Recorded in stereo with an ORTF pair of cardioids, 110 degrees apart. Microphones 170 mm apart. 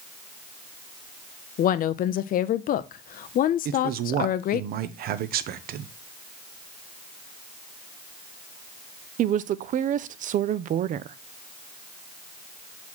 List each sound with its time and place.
1.6 s a woman speaking: 55° left, 0.6 m
3.6 s a man speaking: 65° right, 0.9 m
9.2 s a woman speaking: 50° right, 0.6 m